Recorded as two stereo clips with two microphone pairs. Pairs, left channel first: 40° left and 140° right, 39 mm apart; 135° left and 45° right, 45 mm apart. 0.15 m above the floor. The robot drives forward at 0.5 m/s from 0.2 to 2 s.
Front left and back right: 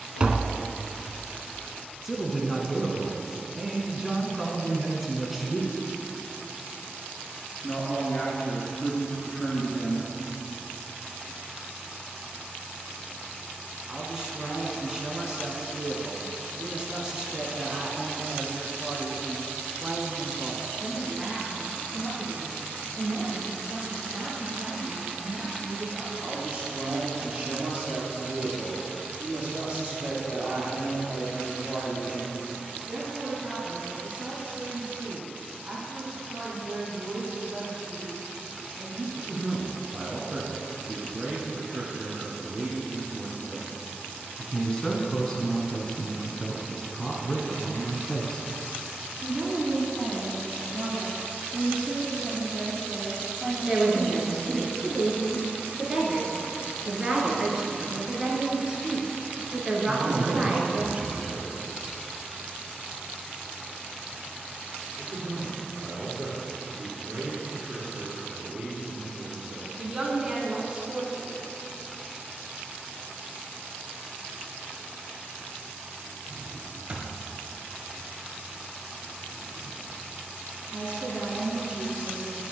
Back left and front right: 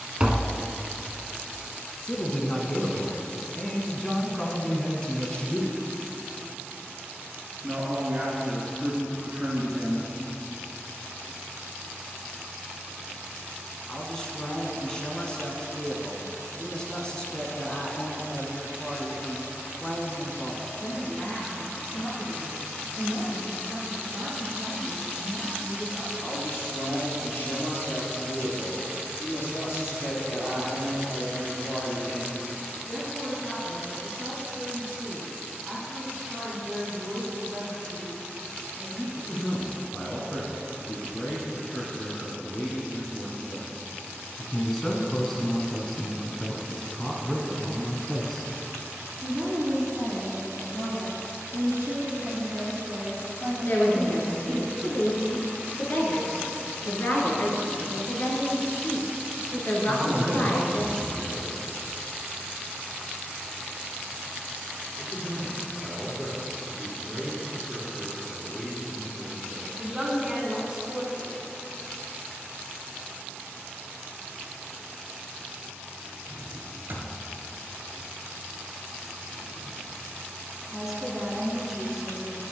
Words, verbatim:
Sybil did not go to work, and John probably had too much to do. Not long after Ruth returned to him. I'll just write and show myself at the door. You must not suspect that I am one of your party from playing in the bar. Then we ask nothing. And then we can start to start and start and now we get up. I'll just write and show myself at the door. You must not suspect that I am one of your party from. Therefore it happened that the self-same tree, after it started bearing roses leather trees, and he to whom, by all present, we praise the precursor of the leading influence of it. He came so close to my face and I felt his hot breath on my face. You know when we said, Robert, when you see the second verse says, there was a man who baby, the beggar, the ragged urchin, the vending sheep, with the rotten flies was the young man walks forth. As for that and the Jews,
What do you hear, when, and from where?
0.2 s tapping: 105° right, 0.6 m; by 0.6 s 135° right, 0.6 m
2.0 s a man speaking: 150° left, 1.1 m
7.6 s a man speaking: 10° right, 1.5 m
13.9 s a man speaking: straight behind, 1.2 m
20.8 s a woman speaking: 170° left, 3 m
26.2 s a man speaking: 155° left, 3 m
32.9 s a woman speaking: 120° right, 1.8 m
39.2 s a man speaking: 160° left, 1.4 m
44.4 s a man speaking: 75° left, 1.0 m
49.2 s a woman speaking: 60° right, 2.5 m
53.7 s a woman speaking: 160° left, 1.7 m
59.9 s a man speaking: 145° right, 1.6 m
65.0 s a man speaking: 145° right, 3 m
69.8 s a woman speaking: 115° right, 1.4 m
76.3 s a drawer: 95° right, 1.1 m
80.7 s a woman speaking: 130° right, 1.4 m